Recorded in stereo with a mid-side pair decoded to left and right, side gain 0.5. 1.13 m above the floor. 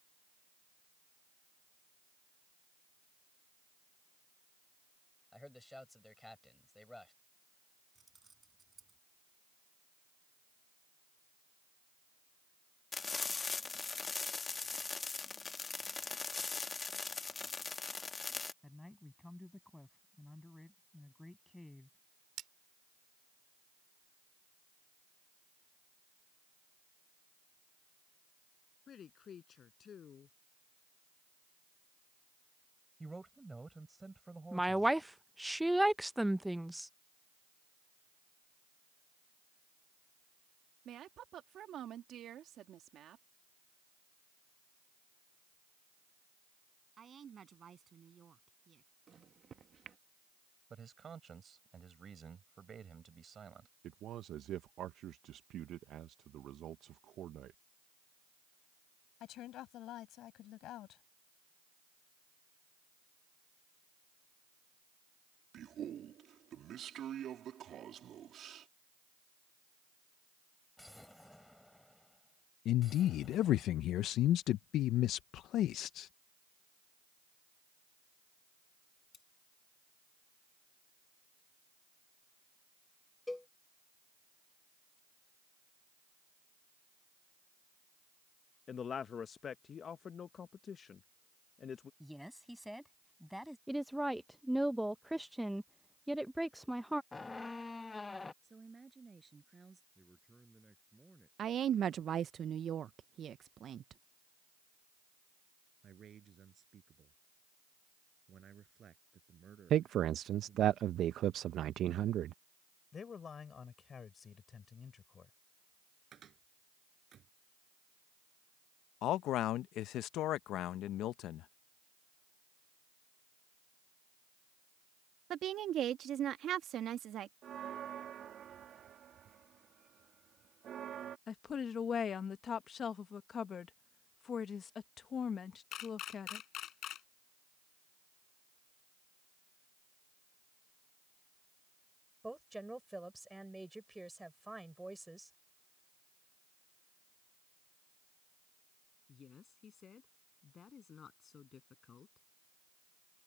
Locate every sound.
5.3 s a man speaking: 10° left
8.0 s keys jangling: 25° right
12.9 s frying: 30° left
18.6 s a man speaking: 10° left
22.4 s cutlery clinking: 60° right
28.9 s a woman speaking: 50° left
33.0 s a man speaking: 15° right
34.5 s a woman speaking: 5° right
40.9 s a woman speaking: 60° right
47.0 s a woman speaking: 40° right
49.1 s a microwave: 45° right
50.7 s a man speaking: 40° right
53.8 s a man speaking: 65° right
59.2 s a woman speaking: 70° left
65.5 s a man speaking: 55° right
70.8 s an explosion: 5° left
72.7 s a man speaking: 70° left
79.1 s cutlery clinking: 40° left
83.3 s a cowbell: 10° left
88.7 s a man speaking: 45° left
92.0 s a woman speaking: straight ahead
93.7 s a woman speaking: straight ahead
97.1 s a squeak: 25° left
98.4 s a woman speaking: 20° right
100.0 s a man speaking: 10° right
101.4 s a woman speaking: 50° right
105.8 s a man speaking: 45° right
109.7 s a man speaking: 60° right
112.9 s a man speaking: 40° left
116.1 s a cupboard door: 50° right
119.0 s a man speaking: 70° left
125.3 s a woman speaking: 60° right
127.4 s a bell: 55° right
131.3 s a woman speaking: 45° left
135.7 s a camera shutter: 65° left
142.2 s a woman speaking: 10° right
149.1 s a woman speaking: 45° left